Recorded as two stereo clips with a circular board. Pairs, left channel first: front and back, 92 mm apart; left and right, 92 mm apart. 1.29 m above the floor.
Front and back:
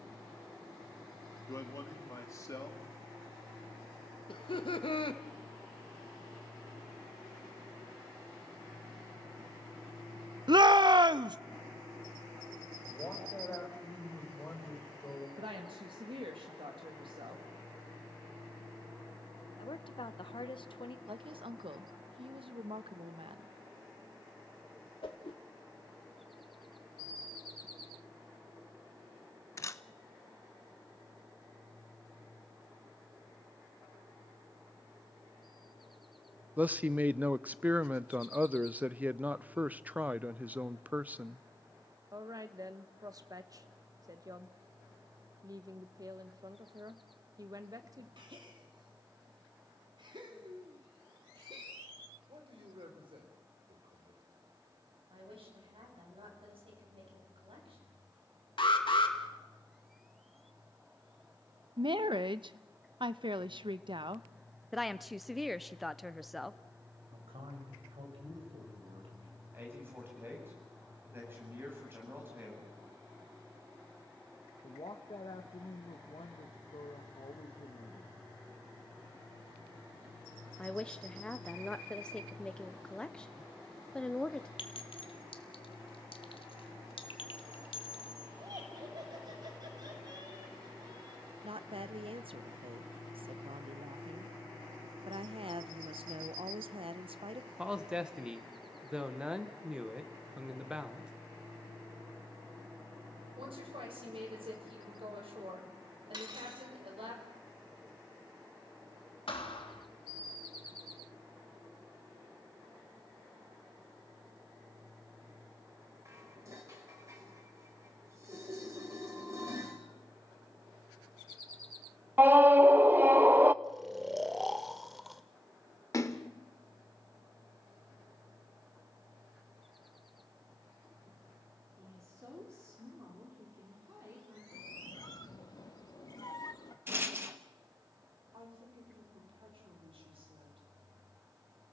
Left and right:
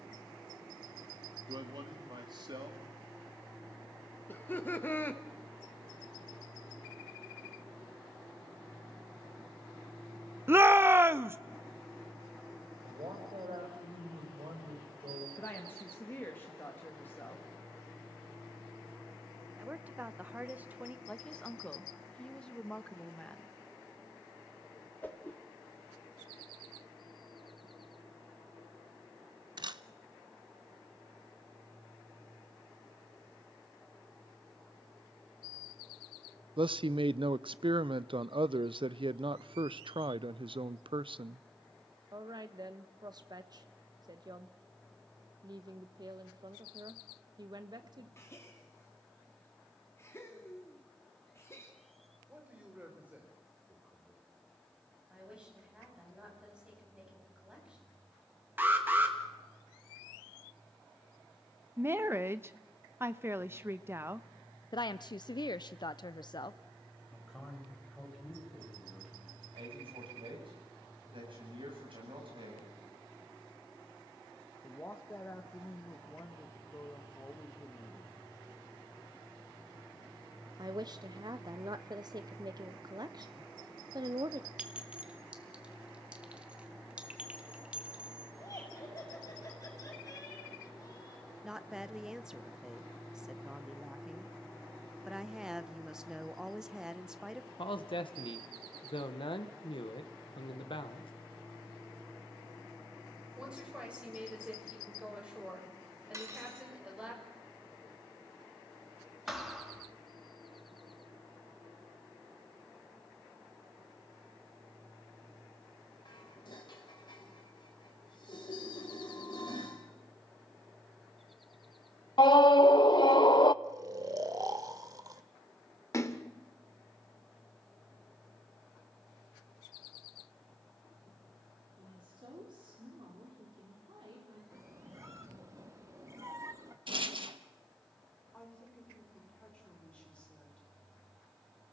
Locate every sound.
1.5 s a man speaking: 55° right, 3 m
4.3 s laughter: 20° left, 1.2 m
10.5 s a shout: 155° right, 0.6 m
12.8 s a man speaking: 65° right, 6.5 m
15.4 s a woman speaking: 155° left, 1.8 m
19.6 s a woman speaking: 20° right, 1.1 m
21.1 s a woman speaking: 170° left, 1.0 m
25.0 s a whoosh: 20° left, 1.8 m
29.6 s a camera shutter: 55° right, 0.7 m
36.6 s a man speaking: 110° right, 0.5 m
42.1 s a woman speaking: 130° right, 1.3 m
48.2 s a gasp: 150° left, 3 m
52.3 s a man speaking: 165° right, 5.5 m
55.1 s a woman speaking: 170° right, 8.5 m
58.6 s an alarm: 25° right, 2 m
61.8 s a woman speaking: 155° right, 0.8 m
64.7 s a woman speaking: 95° left, 0.6 m
67.1 s a man speaking: straight behind, 6.5 m
69.5 s a man speaking: 115° right, 8.5 m
74.6 s a man speaking: 20° left, 1.5 m
80.6 s a woman speaking: 75° right, 0.7 m
84.6 s a clink: 15° right, 1.4 m
88.4 s laughter: 140° left, 7.5 m
91.4 s a woman speaking: 175° right, 0.7 m
97.6 s a man speaking: 100° left, 1.4 m
103.4 s a woman speaking: 170° right, 7 m
106.1 s cutlery clinking: 145° right, 2.5 m
109.3 s a thud: 5° right, 3.5 m
116.0 s dishes clattering: 125° left, 3.5 m
122.2 s a scream: 115° left, 0.6 m
123.6 s snoring: 90° right, 1.2 m
125.9 s a splash: 40° left, 1.3 m
131.8 s a woman speaking: 120° right, 4 m
134.5 s a squeak: 40° right, 1.3 m
136.9 s a rattle: 115° right, 1.3 m
138.3 s a woman speaking: 165° left, 6 m